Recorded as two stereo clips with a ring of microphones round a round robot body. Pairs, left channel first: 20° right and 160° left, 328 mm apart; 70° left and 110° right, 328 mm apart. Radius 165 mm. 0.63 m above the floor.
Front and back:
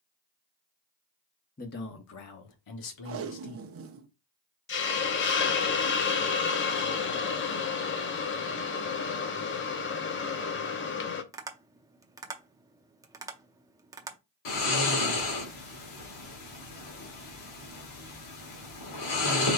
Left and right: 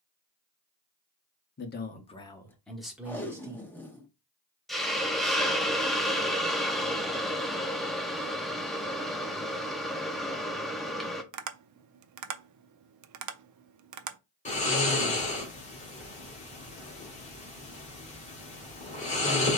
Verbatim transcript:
The dog growled and displayed its teeth.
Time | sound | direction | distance
1.6 | a man speaking | 35° left | 0.8 m
3.0 | tape being pulled | 150° left | 0.7 m
4.7 | a hiss | 20° right | 0.8 m
11.3 | tapping | 125° right | 0.6 m
14.4 | snoring | straight ahead | 2 m